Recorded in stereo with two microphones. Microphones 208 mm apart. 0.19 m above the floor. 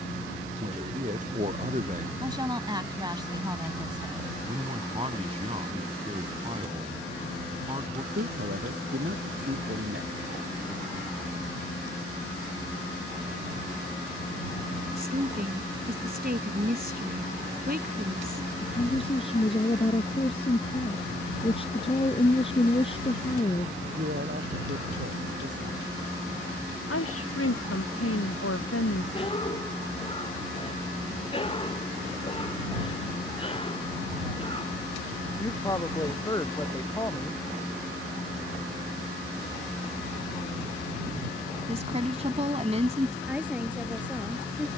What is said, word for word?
So if or other than. I shall not act rashly upon my footsteps. You know what? Bonnie is young and very pliable. Hard worker, however, would not suit what he next. Sleeping is the state of mystery. Wakefulness. The conversation was all about a horse and cart, which the tall Englishman wished to hire. You are allowed to quote the book. Just that. I shrink from paying for offending. You've probably heard what they call me. Is creditable a mince? I sang several songs.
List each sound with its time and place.
0.6 s a man speaking: 35° right (ahead or behind)
2.2 s a woman speaking: 20° right (ahead or behind)
4.4 s a man speaking: 25° right (ahead or behind)
8.1 s a man speaking: 60° right (ahead or behind)
15.0 s a woman speaking: 45° right (ahead or behind)
18.6 s a woman speaking: 25° left (ahead or behind)
23.9 s a man speaking: 55° right (ahead or behind)
26.9 s a woman speaking: 85° left
29.1 s a cough: 25° left (ahead or behind)
35.4 s a woman speaking: 15° left (ahead or behind)
41.7 s a woman speaking: 30° right (ahead or behind)
43.3 s a woman speaking: 5° right (ahead or behind)